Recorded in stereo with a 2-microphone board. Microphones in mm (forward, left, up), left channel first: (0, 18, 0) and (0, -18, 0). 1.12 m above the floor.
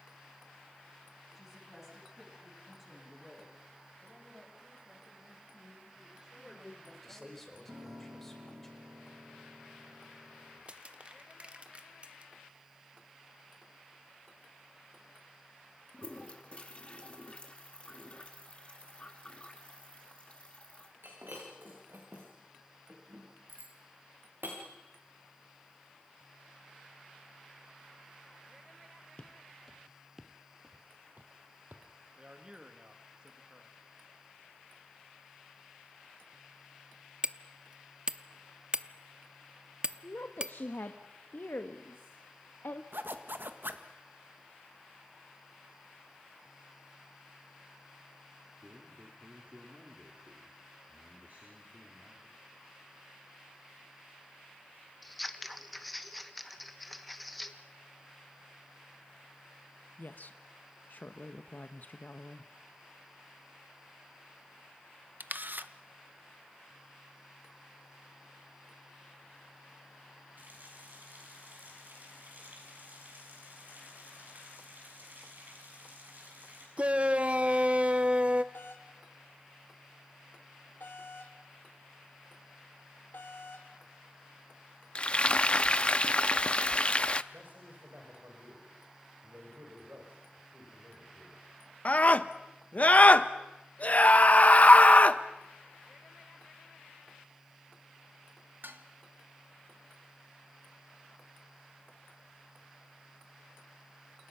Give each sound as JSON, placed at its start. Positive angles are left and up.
{"t": 1.4, "sound": "a woman speaking", "side_deg": -10, "distance_m": 9.5}
{"t": 4.0, "sound": "a man speaking", "side_deg": -20, "distance_m": 8.0}
{"t": 6.3, "sound": "a man speaking", "side_deg": 5, "distance_m": 4.5}
{"t": 7.7, "sound": "a piano", "side_deg": -60, "distance_m": 9.5}
{"t": 10.7, "sound": "crushing", "side_deg": -35, "distance_m": 1.4}
{"t": 15.9, "sound": "a toilet flushing", "side_deg": 35, "distance_m": 2.0}
{"t": 21.0, "sound": "breaking glass", "side_deg": -80, "distance_m": 7.0}
{"t": 23.5, "sound": "a bicycle bell", "side_deg": -85, "distance_m": 4.5}
{"t": 29.2, "sound": "footsteps", "side_deg": 30, "distance_m": 1.7}
{"t": 32.2, "sound": "a man speaking", "side_deg": -25, "distance_m": 1.9}
{"t": 37.2, "sound": "hammering", "side_deg": -25, "distance_m": 0.6}
{"t": 40.0, "sound": "a woman speaking", "side_deg": 85, "distance_m": 1.2}
{"t": 42.9, "sound": "a zipper", "side_deg": -70, "distance_m": 1.5}
{"t": 48.6, "sound": "a man speaking", "side_deg": -55, "distance_m": 3.5}
{"t": 55.0, "sound": "scissors", "side_deg": 5, "distance_m": 1.2}
{"t": 60.0, "sound": "a woman speaking", "side_deg": 55, "distance_m": 0.9}
{"t": 65.2, "sound": "a camera shutter", "side_deg": -60, "distance_m": 0.7}
{"t": 70.4, "sound": "a running tap", "side_deg": -60, "distance_m": 6.0}
{"t": 76.8, "sound": "a shout", "side_deg": -35, "distance_m": 0.6}
{"t": 78.5, "sound": "a doorbell", "side_deg": 75, "distance_m": 2.5}
{"t": 85.0, "sound": "frying", "side_deg": 30, "distance_m": 0.6}
{"t": 87.3, "sound": "a man speaking", "side_deg": -70, "distance_m": 5.5}
{"t": 91.8, "sound": "a scream", "side_deg": 45, "distance_m": 1.0}
{"t": 98.6, "sound": "dishes clattering", "side_deg": -75, "distance_m": 1.5}